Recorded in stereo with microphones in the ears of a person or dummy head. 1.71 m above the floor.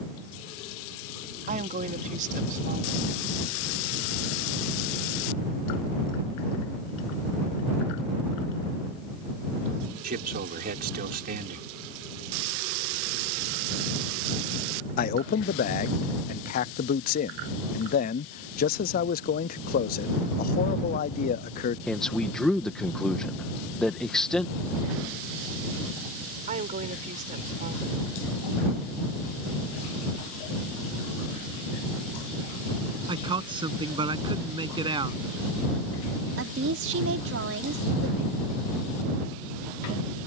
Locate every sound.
1.5 s a woman speaking: 50° right (ahead or behind)
10.0 s a man speaking: 45° right (ahead or behind)
15.0 s a man speaking: 55° left (ahead or behind)
21.9 s a man speaking: centre (ahead or behind)
26.5 s a woman speaking: 40° right (ahead or behind)
33.1 s a man speaking: 25° right (ahead or behind)
36.4 s a woman speaking: 80° right